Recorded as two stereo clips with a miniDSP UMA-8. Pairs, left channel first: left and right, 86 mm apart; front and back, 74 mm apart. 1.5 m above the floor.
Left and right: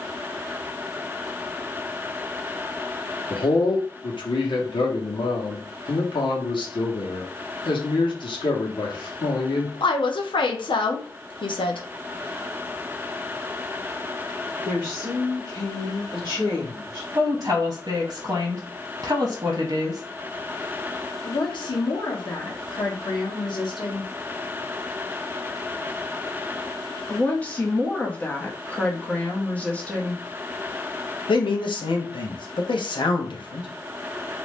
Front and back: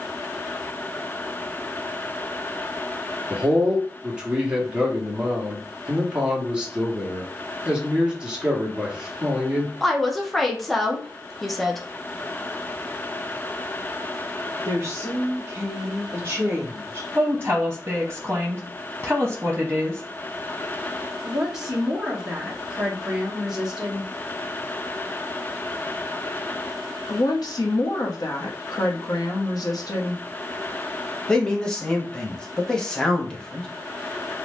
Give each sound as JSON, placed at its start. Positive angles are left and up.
{"t": 3.3, "sound": "a man speaking", "azimuth_deg": 105, "distance_m": 1.0}
{"t": 9.8, "sound": "a woman speaking", "azimuth_deg": 85, "distance_m": 0.6}
{"t": 14.7, "sound": "a woman speaking", "azimuth_deg": 130, "distance_m": 1.0}
{"t": 17.1, "sound": "a woman speaking", "azimuth_deg": -120, "distance_m": 0.7}
{"t": 21.2, "sound": "a woman speaking", "azimuth_deg": 100, "distance_m": 1.1}
{"t": 27.1, "sound": "a woman speaking", "azimuth_deg": 15, "distance_m": 0.8}
{"t": 31.3, "sound": "a man speaking", "azimuth_deg": 75, "distance_m": 0.8}